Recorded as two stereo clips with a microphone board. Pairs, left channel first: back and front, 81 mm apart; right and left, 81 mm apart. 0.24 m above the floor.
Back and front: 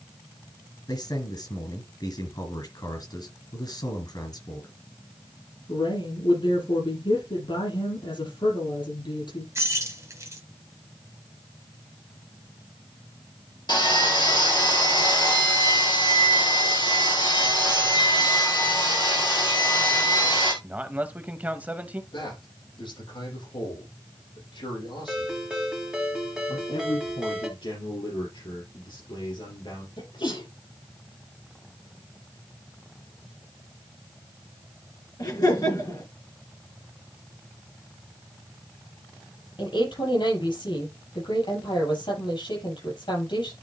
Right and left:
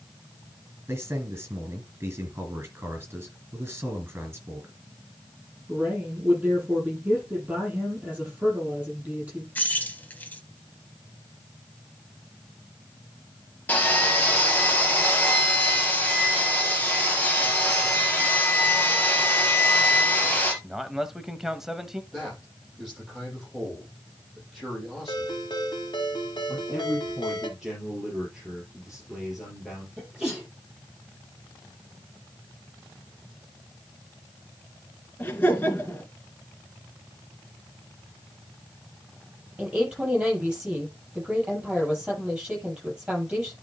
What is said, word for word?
They sang this morning, these impoverished choristers, with a solemn transport. Rain would therefore be gifted by him as a fertilizing deity. Not unless we can count seventeen. That is the kind of hole that curiosity. On every point of general literature, he displays unbounded. In eight twenty-nine B C, the great empire was suddenly shaken to its foundation.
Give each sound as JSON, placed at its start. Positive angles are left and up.
{"t": 0.9, "sound": "a man speaking", "azimuth_deg": 155, "distance_m": 3.0}
{"t": 5.7, "sound": "a woman speaking", "azimuth_deg": 165, "distance_m": 7.5}
{"t": 9.6, "sound": "keys jangling", "azimuth_deg": -30, "distance_m": 1.2}
{"t": 13.7, "sound": "sawing", "azimuth_deg": -155, "distance_m": 3.0}
{"t": 20.6, "sound": "a man speaking", "azimuth_deg": 20, "distance_m": 1.0}
{"t": 22.1, "sound": "a man speaking", "azimuth_deg": 180, "distance_m": 7.5}
{"t": 25.1, "sound": "a ringtone", "azimuth_deg": -80, "distance_m": 2.5}
{"t": 26.5, "sound": "a man speaking", "azimuth_deg": 180, "distance_m": 4.5}
{"t": 30.0, "sound": "a sneeze", "azimuth_deg": 175, "distance_m": 8.0}
{"t": 35.2, "sound": "laughter", "azimuth_deg": -150, "distance_m": 3.5}
{"t": 39.6, "sound": "a woman speaking", "azimuth_deg": 170, "distance_m": 7.0}